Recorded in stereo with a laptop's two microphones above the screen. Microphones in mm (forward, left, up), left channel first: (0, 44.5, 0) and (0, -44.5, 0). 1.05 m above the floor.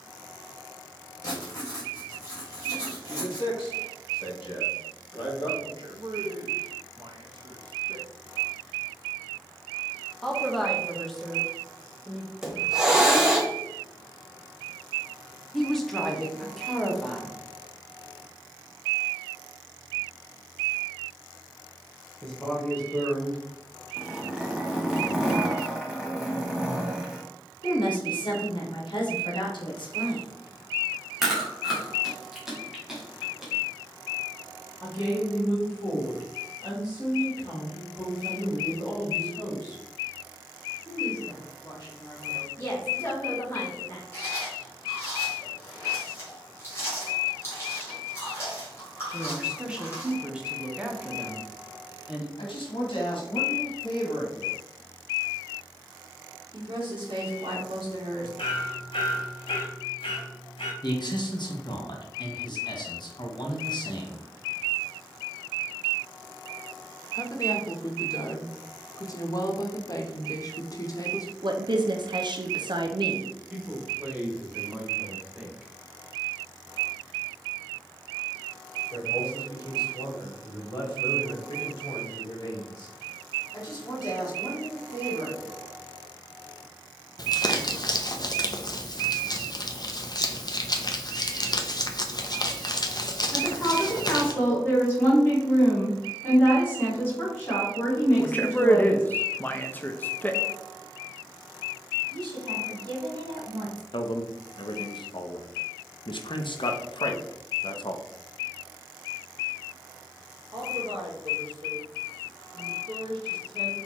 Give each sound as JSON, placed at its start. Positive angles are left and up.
{"t": 1.2, "sound": "writing", "side_deg": 40, "distance_m": 1.9}
{"t": 3.0, "sound": "a man speaking", "side_deg": 65, "distance_m": 1.9}
{"t": 5.6, "sound": "a man speaking", "side_deg": -65, "distance_m": 1.0}
{"t": 10.2, "sound": "a woman speaking", "side_deg": 5, "distance_m": 0.7}
{"t": 12.4, "sound": "a hiss", "side_deg": -10, "distance_m": 1.0}
{"t": 15.5, "sound": "a woman speaking", "side_deg": 5, "distance_m": 0.6}
{"t": 22.2, "sound": "a man speaking", "side_deg": 15, "distance_m": 0.9}
{"t": 24.0, "sound": "a zipper", "side_deg": -10, "distance_m": 1.3}
{"t": 27.6, "sound": "a woman speaking", "side_deg": 60, "distance_m": 1.4}
{"t": 31.2, "sound": "chewing", "side_deg": -5, "distance_m": 1.3}
{"t": 34.8, "sound": "a woman speaking", "side_deg": 15, "distance_m": 2.0}
{"t": 40.9, "sound": "a woman speaking", "side_deg": 55, "distance_m": 2.0}
{"t": 42.6, "sound": "a woman speaking", "side_deg": 30, "distance_m": 1.8}
{"t": 44.1, "sound": "chewing", "side_deg": 30, "distance_m": 1.7}
{"t": 49.1, "sound": "a woman speaking", "side_deg": -10, "distance_m": 0.8}
{"t": 52.4, "sound": "a man speaking", "side_deg": 75, "distance_m": 1.4}
{"t": 56.5, "sound": "a woman speaking", "side_deg": -75, "distance_m": 2.0}
{"t": 58.4, "sound": "hammering", "side_deg": 85, "distance_m": 1.5}
{"t": 60.8, "sound": "a man speaking", "side_deg": 55, "distance_m": 1.3}
{"t": 67.2, "sound": "a woman speaking", "side_deg": 40, "distance_m": 0.9}
{"t": 71.4, "sound": "a woman speaking", "side_deg": -60, "distance_m": 0.5}
{"t": 73.5, "sound": "a man speaking", "side_deg": -20, "distance_m": 1.6}
{"t": 78.9, "sound": "a man speaking", "side_deg": 55, "distance_m": 2.5}
{"t": 83.5, "sound": "a man speaking", "side_deg": 50, "distance_m": 2.0}
{"t": 87.2, "sound": "crumpling", "side_deg": 50, "distance_m": 0.6}
{"t": 93.3, "sound": "a woman speaking", "side_deg": 25, "distance_m": 2.5}
{"t": 98.2, "sound": "a man speaking", "side_deg": 20, "distance_m": 0.6}
{"t": 102.1, "sound": "a woman speaking", "side_deg": -55, "distance_m": 1.7}
{"t": 103.9, "sound": "a man speaking", "side_deg": 65, "distance_m": 0.6}
{"t": 110.5, "sound": "a woman speaking", "side_deg": -70, "distance_m": 1.3}